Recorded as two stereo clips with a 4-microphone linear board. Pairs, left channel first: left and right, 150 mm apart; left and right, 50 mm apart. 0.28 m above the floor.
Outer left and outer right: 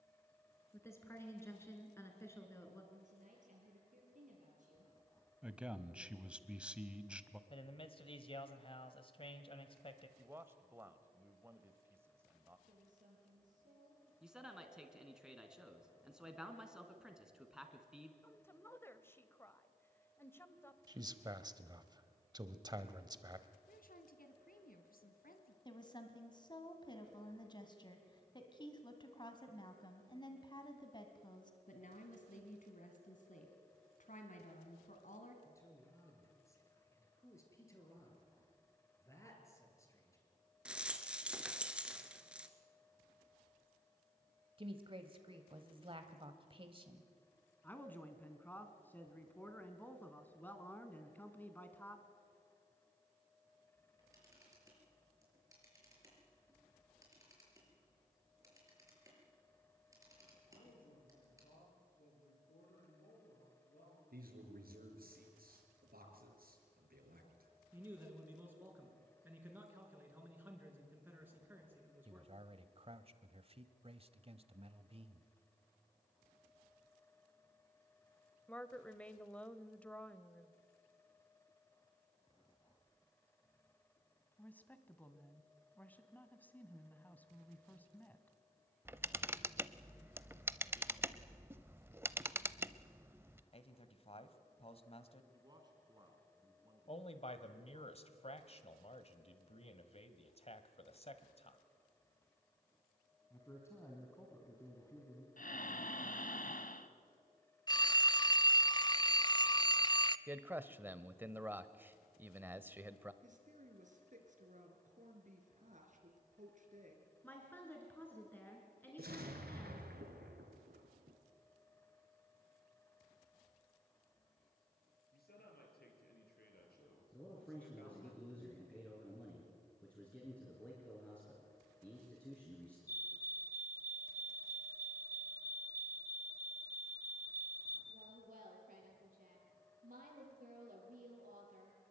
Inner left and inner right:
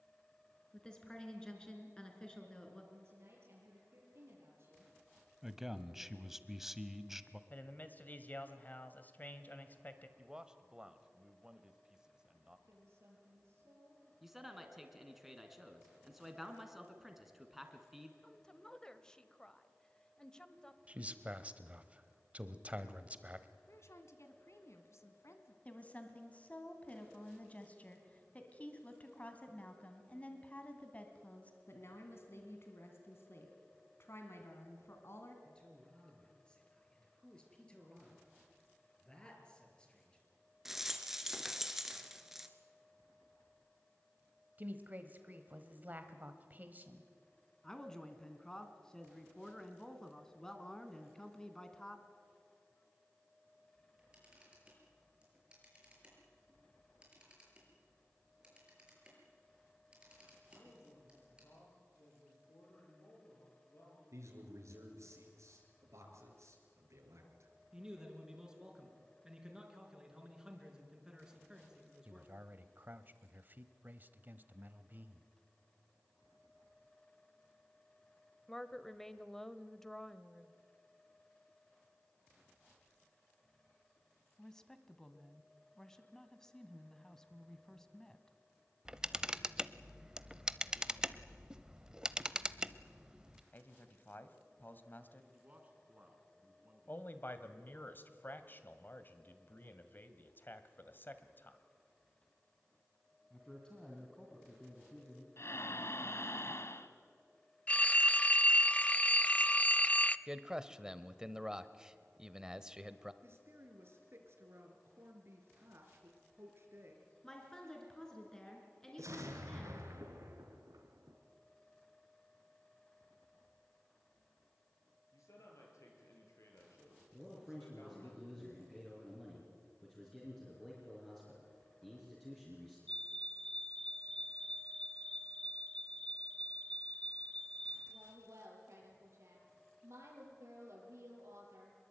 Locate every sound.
0.7 s a woman speaking: 15° left (ahead or behind), 4 m
2.9 s a woman speaking: 50° right (ahead or behind), 7 m
5.4 s a man speaking: 5° right (ahead or behind), 1.3 m
7.5 s a man speaking: 35° left (ahead or behind), 1.7 m
10.2 s a man speaking: 15° right (ahead or behind), 1.2 m
12.7 s a woman speaking: 55° right (ahead or behind), 8 m
14.2 s a man speaking: 5° right (ahead or behind), 2.5 m
18.2 s a woman speaking: 15° left (ahead or behind), 1.1 m
20.9 s a man speaking: 25° right (ahead or behind), 1.2 m
23.7 s a woman speaking: 65° left (ahead or behind), 2 m
25.6 s a woman speaking: 30° left (ahead or behind), 2 m
31.7 s a woman speaking: 55° left (ahead or behind), 2.5 m
35.5 s a man speaking: 20° left (ahead or behind), 5 m
40.6 s a rattle: 5° right (ahead or behind), 1.4 m
44.6 s a woman speaking: 35° right (ahead or behind), 1.4 m
47.6 s a man speaking: 10° left (ahead or behind), 2.5 m
53.8 s a camera shutter: 20° right (ahead or behind), 6.5 m
60.5 s a man speaking: 65° left (ahead or behind), 9 m
64.1 s a man speaking: 65° right (ahead or behind), 5.5 m
67.7 s a man speaking: 10° right (ahead or behind), 4 m
72.0 s a man speaking: 35° right (ahead or behind), 1.2 m
78.5 s a woman speaking: 10° left (ahead or behind), 0.9 m
84.4 s a woman speaking: 10° left (ahead or behind), 1.6 m
88.8 s a camera shutter: 15° right (ahead or behind), 0.7 m
93.5 s a man speaking: 40° left (ahead or behind), 1.5 m
95.3 s a man speaking: 25° right (ahead or behind), 3.5 m
96.9 s a man speaking: 40° left (ahead or behind), 1.6 m
103.3 s a man speaking: 15° left (ahead or behind), 2.5 m
105.4 s breathing: 60° left (ahead or behind), 1.2 m
107.7 s a phone ringing: 25° left (ahead or behind), 0.5 m
110.3 s a man speaking: 10° right (ahead or behind), 0.9 m
113.2 s a woman speaking: 50° right (ahead or behind), 4 m
117.2 s a woman speaking: 10° left (ahead or behind), 4 m
119.0 s an explosion: 75° right (ahead or behind), 3 m
125.1 s a man speaking: 75° left (ahead or behind), 5.5 m
127.1 s a man speaking: 10° left (ahead or behind), 4.5 m
132.9 s a fire alarm: 20° left (ahead or behind), 6 m
137.9 s a woman speaking: 55° right (ahead or behind), 8 m